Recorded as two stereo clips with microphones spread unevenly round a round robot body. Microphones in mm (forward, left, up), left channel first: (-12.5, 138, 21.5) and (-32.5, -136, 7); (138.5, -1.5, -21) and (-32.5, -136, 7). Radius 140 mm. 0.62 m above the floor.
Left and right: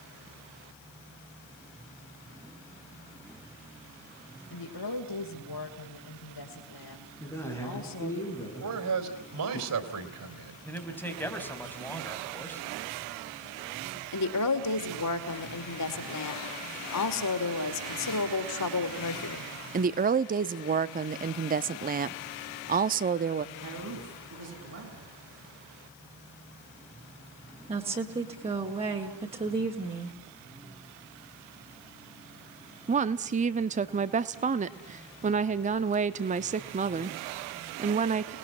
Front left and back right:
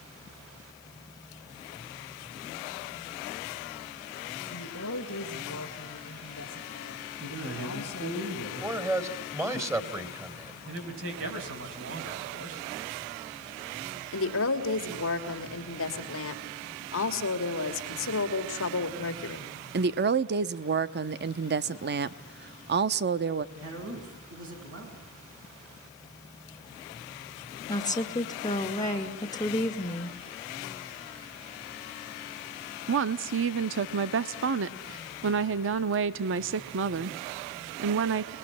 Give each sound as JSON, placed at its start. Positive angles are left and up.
{"t": 4.5, "sound": "a woman speaking", "azimuth_deg": 75, "distance_m": 3.0}
{"t": 7.2, "sound": "a man speaking", "azimuth_deg": 165, "distance_m": 7.5}
{"t": 8.6, "sound": "a man speaking", "azimuth_deg": -65, "distance_m": 3.5}
{"t": 10.7, "sound": "a man speaking", "azimuth_deg": 170, "distance_m": 4.0}
{"t": 14.1, "sound": "a woman speaking", "azimuth_deg": 60, "distance_m": 2.5}
{"t": 19.7, "sound": "a woman speaking", "azimuth_deg": -130, "distance_m": 0.9}
{"t": 23.6, "sound": "a man speaking", "azimuth_deg": -130, "distance_m": 6.5}
{"t": 27.7, "sound": "a woman speaking", "azimuth_deg": -30, "distance_m": 1.7}
{"t": 32.9, "sound": "a woman speaking", "azimuth_deg": -145, "distance_m": 0.7}